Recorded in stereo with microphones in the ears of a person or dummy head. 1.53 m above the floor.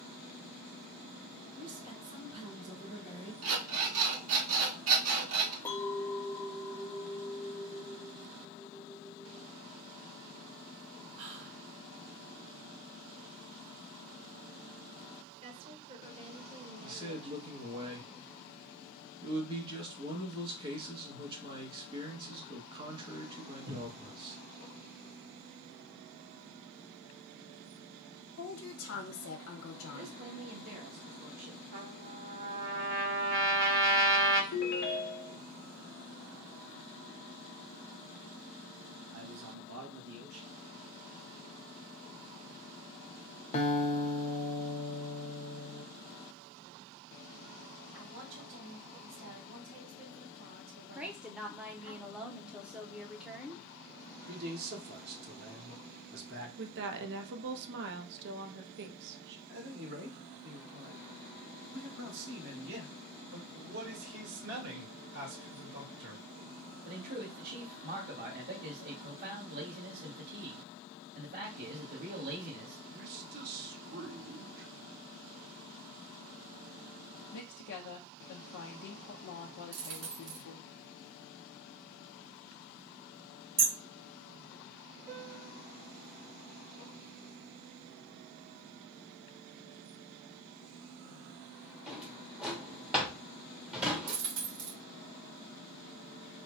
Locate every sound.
1.6 s a woman speaking: 45° right (ahead or behind), 3 m
3.4 s an alarm clock: 40° right (ahead or behind), 2.5 m
5.7 s a clink: 15° left (ahead or behind), 0.5 m
11.2 s whispering: 60° right (ahead or behind), 0.6 m
15.4 s a woman speaking: 30° right (ahead or behind), 1.1 m
16.8 s a man speaking: 25° right (ahead or behind), 1.6 m
23.7 s a cupboard door: 40° right (ahead or behind), 0.9 m
28.4 s a woman speaking: 70° left (ahead or behind), 1.1 m
29.9 s a woman speaking: 50° right (ahead or behind), 1.5 m
31.7 s a trumpet: 45° right (ahead or behind), 0.8 m
34.5 s a ringtone: 45° left (ahead or behind), 0.8 m
39.1 s a man speaking: 80° right, 1.5 m
43.5 s a guitar: 40° left (ahead or behind), 0.8 m
47.9 s a woman speaking: 70° right (ahead or behind), 2.0 m
51.0 s a woman speaking: 5° right (ahead or behind), 0.6 m
54.3 s a man speaking: 55° right (ahead or behind), 1.8 m
56.6 s a woman speaking: 60° right (ahead or behind), 0.8 m
59.5 s a man speaking: 65° right (ahead or behind), 1.9 m
63.3 s a man speaking: 65° right (ahead or behind), 2.5 m
66.8 s a man speaking: 50° right (ahead or behind), 1.8 m
72.9 s a man speaking: 50° right (ahead or behind), 1.3 m
77.3 s a woman speaking: 65° left (ahead or behind), 0.7 m
79.7 s a dropped coin: 65° right (ahead or behind), 2.0 m
83.6 s hammering: 55° right (ahead or behind), 2 m
85.1 s a piano: 30° right (ahead or behind), 1.5 m
91.9 s a drawer: 5° right (ahead or behind), 0.9 m
94.1 s a dropped coin: 60° right (ahead or behind), 2.5 m